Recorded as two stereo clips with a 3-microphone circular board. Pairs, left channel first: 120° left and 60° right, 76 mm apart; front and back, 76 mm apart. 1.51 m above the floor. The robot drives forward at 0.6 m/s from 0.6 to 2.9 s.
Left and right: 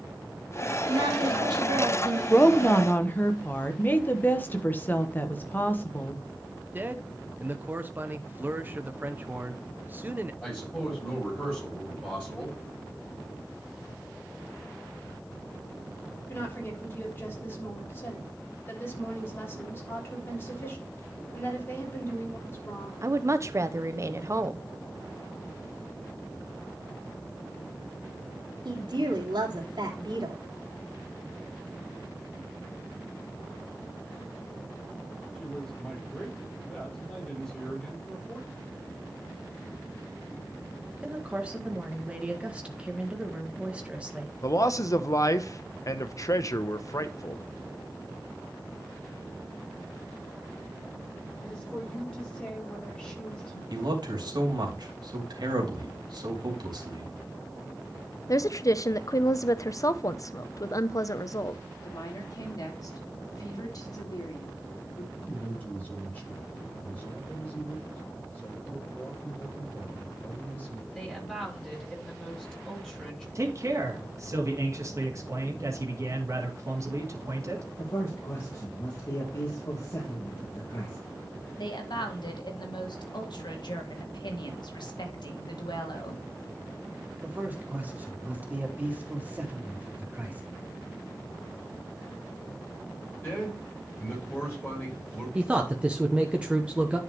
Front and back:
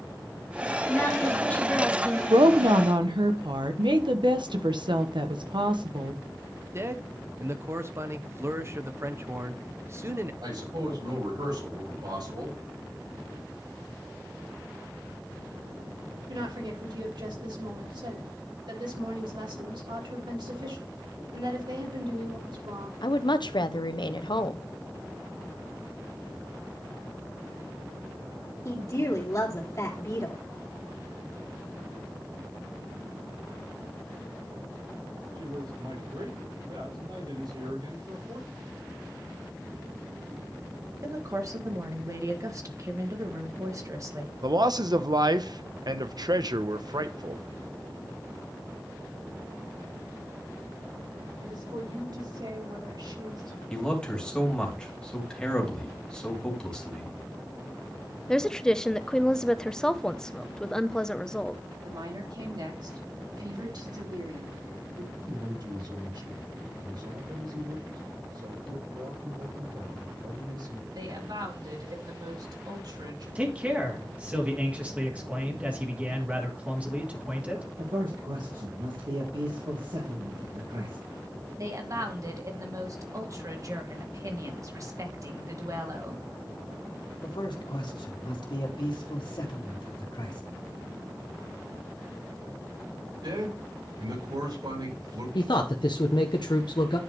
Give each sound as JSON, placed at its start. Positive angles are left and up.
{"t": 0.9, "sound": "a woman speaking", "azimuth_deg": -60, "distance_m": 2.5}
{"t": 2.3, "sound": "a woman speaking", "azimuth_deg": -175, "distance_m": 0.9}
{"t": 6.7, "sound": "a man speaking", "azimuth_deg": -125, "distance_m": 0.9}
{"t": 10.4, "sound": "a man speaking", "azimuth_deg": -170, "distance_m": 6.0}
{"t": 16.3, "sound": "a woman speaking", "azimuth_deg": 180, "distance_m": 3.5}
{"t": 23.0, "sound": "a woman speaking", "azimuth_deg": -10, "distance_m": 0.8}
{"t": 28.6, "sound": "a woman speaking", "azimuth_deg": -45, "distance_m": 3.0}
{"t": 35.4, "sound": "a man speaking", "azimuth_deg": -160, "distance_m": 5.5}
{"t": 41.0, "sound": "a woman speaking", "azimuth_deg": -135, "distance_m": 1.9}
{"t": 44.4, "sound": "a man speaking", "azimuth_deg": 160, "distance_m": 0.8}
{"t": 51.4, "sound": "a woman speaking", "azimuth_deg": -160, "distance_m": 5.0}
{"t": 53.7, "sound": "a man speaking", "azimuth_deg": -80, "distance_m": 3.0}
{"t": 58.3, "sound": "a woman speaking", "azimuth_deg": 80, "distance_m": 0.6}
{"t": 61.8, "sound": "a woman speaking", "azimuth_deg": 155, "distance_m": 3.0}
{"t": 65.1, "sound": "a man speaking", "azimuth_deg": -170, "distance_m": 5.0}
{"t": 70.9, "sound": "a woman speaking", "azimuth_deg": -160, "distance_m": 4.5}
{"t": 73.3, "sound": "a man speaking", "azimuth_deg": -105, "distance_m": 2.5}
{"t": 77.8, "sound": "a man speaking", "azimuth_deg": 170, "distance_m": 2.0}
{"t": 81.6, "sound": "a woman speaking", "azimuth_deg": 135, "distance_m": 1.9}
{"t": 87.2, "sound": "a man speaking", "azimuth_deg": 10, "distance_m": 2.5}
{"t": 93.2, "sound": "a man speaking", "azimuth_deg": 180, "distance_m": 6.0}
{"t": 95.3, "sound": "a man speaking", "azimuth_deg": 15, "distance_m": 0.9}